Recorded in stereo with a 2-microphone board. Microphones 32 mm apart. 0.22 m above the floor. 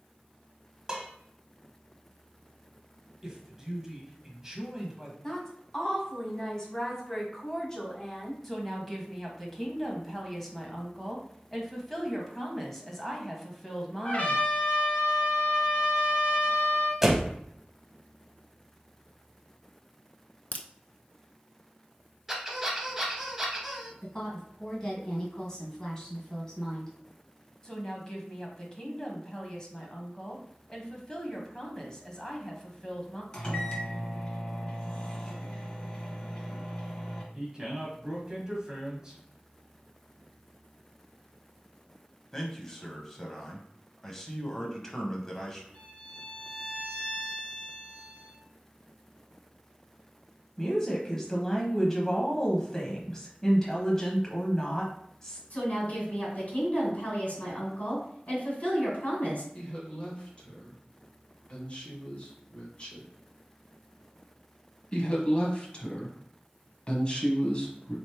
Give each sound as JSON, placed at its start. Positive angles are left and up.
{"t": 0.9, "sound": "dishes clattering", "side_deg": -20, "distance_m": 0.9}
{"t": 3.2, "sound": "a man speaking", "side_deg": -15, "distance_m": 1.1}
{"t": 5.2, "sound": "a woman speaking", "side_deg": 20, "distance_m": 1.5}
{"t": 8.4, "sound": "a woman speaking", "side_deg": 10, "distance_m": 1.0}
{"t": 14.0, "sound": "a trumpet", "side_deg": 50, "distance_m": 2.0}
{"t": 17.0, "sound": "a door slam", "side_deg": -10, "distance_m": 0.8}
{"t": 20.5, "sound": "a crack", "side_deg": 65, "distance_m": 0.5}
{"t": 22.3, "sound": "a squeak", "side_deg": -10, "distance_m": 1.3}
{"t": 24.0, "sound": "a woman speaking", "side_deg": 20, "distance_m": 2.0}
{"t": 27.6, "sound": "a woman speaking", "side_deg": 25, "distance_m": 1.0}
{"t": 33.3, "sound": "a microwave", "side_deg": 25, "distance_m": 1.5}
{"t": 37.3, "sound": "a man speaking", "side_deg": -25, "distance_m": 1.7}
{"t": 42.3, "sound": "a man speaking", "side_deg": 15, "distance_m": 0.9}
{"t": 45.7, "sound": "a violin", "side_deg": 55, "distance_m": 2.0}
{"t": 50.6, "sound": "a woman speaking", "side_deg": 15, "distance_m": 1.0}
{"t": 55.5, "sound": "a woman speaking", "side_deg": 50, "distance_m": 2.5}
{"t": 59.5, "sound": "a woman speaking", "side_deg": 35, "distance_m": 2.0}
{"t": 64.9, "sound": "a woman speaking", "side_deg": 35, "distance_m": 1.1}